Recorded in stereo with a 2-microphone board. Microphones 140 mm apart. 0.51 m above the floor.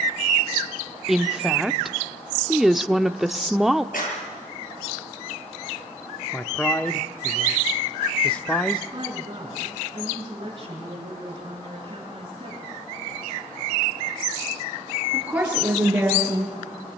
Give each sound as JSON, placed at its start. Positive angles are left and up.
{"t": 1.1, "sound": "a woman speaking", "side_deg": 0, "distance_m": 0.8}
{"t": 3.9, "sound": "a clap", "side_deg": 80, "distance_m": 7.5}
{"t": 6.3, "sound": "a man speaking", "side_deg": 10, "distance_m": 0.8}
{"t": 8.9, "sound": "a woman speaking", "side_deg": -35, "distance_m": 5.5}
{"t": 15.1, "sound": "a woman speaking", "side_deg": -10, "distance_m": 8.5}